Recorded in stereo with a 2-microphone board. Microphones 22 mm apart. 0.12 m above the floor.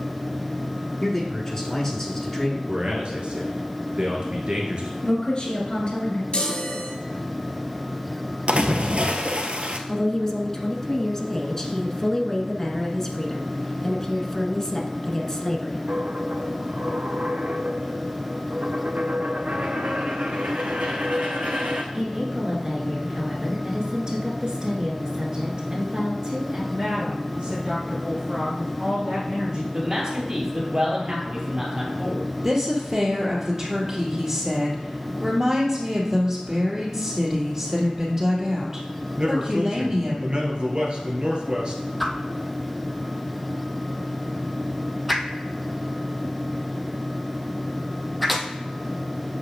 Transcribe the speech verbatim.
Here they purchased licenses to trade. Whereas, I said, they ought to be dangerous. Nor could she upon telling her this. Although he was only twenty-three years of age, he had fully weighed the matter of his freedom and appeared firmly set against slavery. In April of that year, however, Edison took up the study of the subject and filed two acts. Madam, said Doctor Bullfrog, with all that energy. The master thief lived well and happily from that time forward. This affair of the turkey, he said, reminds me of those buried cities that have been dug out. Never Herculaneum. The men of the West and Northwest.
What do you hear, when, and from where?
1.0 s a man speaking: 10° left (ahead or behind), 1.2 m
2.7 s a man speaking: 50° right (ahead or behind), 1.7 m
5.0 s a woman speaking: 35° left (ahead or behind), 1.8 m
6.3 s a chime: 50° left (ahead or behind), 2.5 m
8.5 s a splash: 65° right (ahead or behind), 0.7 m
9.9 s a woman speaking: 20° left (ahead or behind), 1.1 m
15.9 s a dropped coin: 75° right (ahead or behind), 1.0 m
21.9 s a woman speaking: 35° right (ahead or behind), 1.8 m
26.7 s a woman speaking: 25° right (ahead or behind), 3.5 m
29.7 s a man speaking: 45° right (ahead or behind), 2.5 m
32.4 s a woman speaking: 35° right (ahead or behind), 2 m
39.2 s a man speaking: 45° right (ahead or behind), 1.9 m
42.0 s a whoosh: centre (ahead or behind), 1.2 m